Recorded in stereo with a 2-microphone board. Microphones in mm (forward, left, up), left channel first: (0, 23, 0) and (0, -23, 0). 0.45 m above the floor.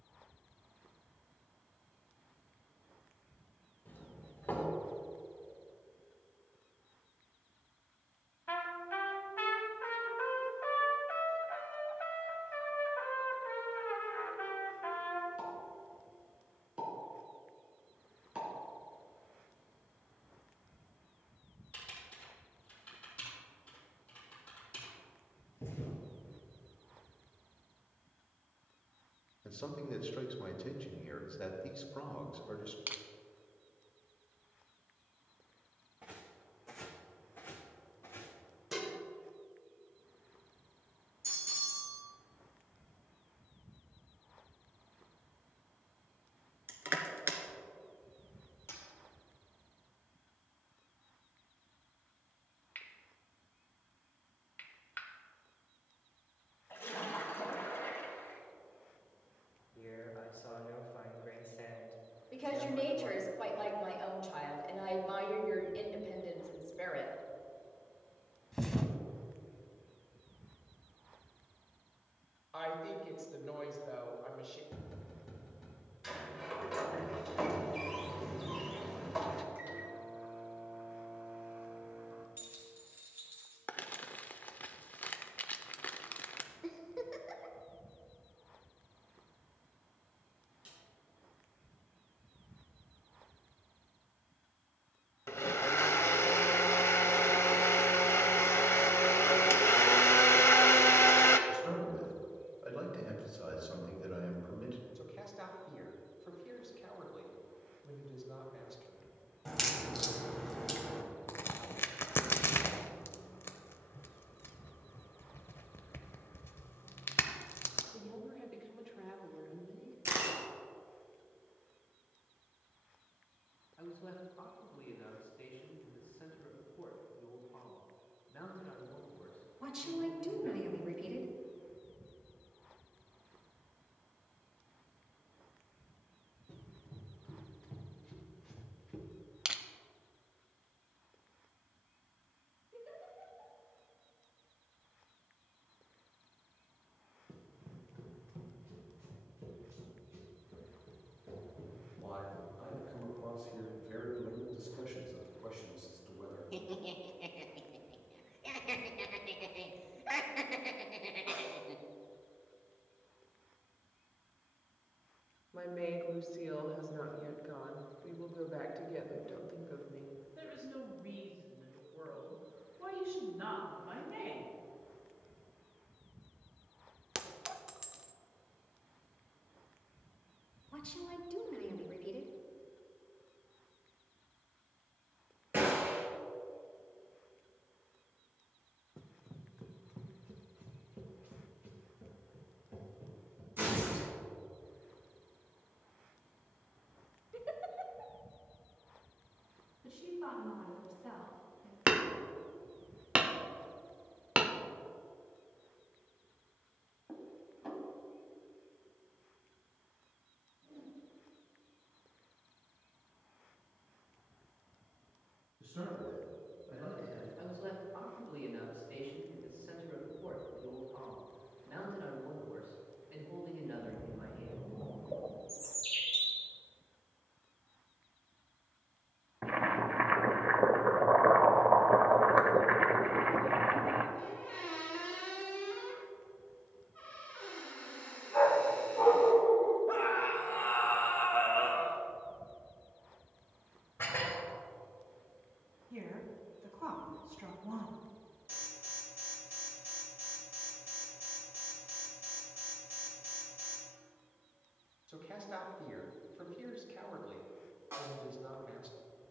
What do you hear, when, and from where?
3.9 s a doorbell: 50° left (ahead or behind), 2.5 m
8.5 s a trumpet: 55° left (ahead or behind), 1.1 m
15.4 s a pop: 30° right (ahead or behind), 3 m
21.7 s typing on a keyboard: 30° left (ahead or behind), 3.5 m
25.6 s a thud: 75° left (ahead or behind), 3 m
29.4 s a man speaking: 25° left (ahead or behind), 1.2 m
32.9 s crushing: 45° right (ahead or behind), 0.5 m
36.0 s footsteps: 30° right (ahead or behind), 1.8 m; by 38.3 s 65° left (ahead or behind), 3 m
38.7 s dishes clattering: 10° right (ahead or behind), 1.1 m
41.2 s a bell: 85° right, 2.5 m
46.7 s crushing: 60° right (ahead or behind), 1.1 m
48.7 s a dropped coin: 80° left, 2 m
52.8 s cutlery clinking: 45° left (ahead or behind), 0.9 m
56.7 s a splash: 65° left (ahead or behind), 1.8 m
59.8 s a man speaking: 45° left (ahead or behind), 1.7 m
62.3 s a woman speaking: 5° left (ahead or behind), 1.6 m
68.5 s a thud: 5° left (ahead or behind), 0.7 m
72.5 s a woman speaking: 5° right (ahead or behind), 1.9 m
74.7 s tapping: centre (ahead or behind), 4 m
76.0 s a sliding door: 5° right (ahead or behind), 1.3 m
79.5 s a microwave: 45° right (ahead or behind), 1.2 m
82.4 s keys jangling: 60° right (ahead or behind), 2 m
83.7 s crumpling: 40° left (ahead or behind), 0.5 m
86.6 s a giggle: 5° right (ahead or behind), 1.0 m
90.7 s a snare drum: 30° right (ahead or behind), 3.5 m
95.3 s a blender: 85° left, 0.5 m
101.5 s a man speaking: 25° right (ahead or behind), 3 m
105.0 s a man speaking: 5° right (ahead or behind), 2 m
109.5 s a crack: centre (ahead or behind), 1.6 m
111.3 s a crack: 65° left (ahead or behind), 0.5 m
117.9 s a woman speaking: 15° right (ahead or behind), 1.5 m
120.0 s a camera shutter: 85° right, 2.0 m
123.8 s a man speaking: 40° left (ahead or behind), 2 m
129.6 s a woman speaking: 15° right (ahead or behind), 2 m
136.5 s running footsteps: 20° left (ahead or behind), 3.5 m; by 139.1 s 5° right (ahead or behind), 1.9 m
139.4 s crushing: 20° right (ahead or behind), 0.5 m
142.7 s a giggle: 50° right (ahead or behind), 3 m
147.3 s running footsteps: 55° right (ahead or behind), 2 m; by 152.8 s 85° right, 9 m
152.0 s a man speaking: 15° right (ahead or behind), 4 m
156.5 s laughter: 5° left (ahead or behind), 1.0 m
161.3 s a snare drum: 40° right (ahead or behind), 1.4 m
165.5 s a woman speaking: 5° left (ahead or behind), 1.4 m
170.3 s a woman speaking: 60° right (ahead or behind), 4 m
177.2 s a clink: 15° right (ahead or behind), 0.5 m
180.7 s a woman speaking: 25° left (ahead or behind), 1.3 m
185.5 s a gunshot: 45° right (ahead or behind), 1.4 m
189.0 s running footsteps: 15° left (ahead or behind), 1.1 m; by 193.5 s 55° right (ahead or behind), 4 m
193.6 s tearing paper: 60° right (ahead or behind), 3.5 m
197.3 s a giggle: 40° right (ahead or behind), 0.8 m
199.8 s a woman speaking: 20° right (ahead or behind), 3.5 m
201.9 s hammering: 25° right (ahead or behind), 0.6 m
207.1 s dishes clattering: 5° right (ahead or behind), 1.9 m
210.6 s a whoosh: 70° right (ahead or behind), 3.5 m
215.6 s a man speaking: 75° right (ahead or behind), 3 m
217.4 s a man speaking: 50° right (ahead or behind), 4 m
223.8 s a splash: 15° left (ahead or behind), 0.7 m
225.5 s a bird: 15° left (ahead or behind), 3 m
229.4 s boiling: 35° right (ahead or behind), 0.6 m
234.2 s a squeak: 30° left (ahead or behind), 1.6 m
238.3 s a dog barking: 50° left (ahead or behind), 1.2 m
239.9 s a scream: 55° left (ahead or behind), 1.4 m
244.0 s dishes clattering: 60° left (ahead or behind), 4 m
245.9 s a woman speaking: 50° right (ahead or behind), 2.5 m
248.5 s an alarm: 50° right (ahead or behind), 2.5 m
255.1 s a man speaking: 30° right (ahead or behind), 1.9 m
257.9 s a snare drum: 80° right, 1.1 m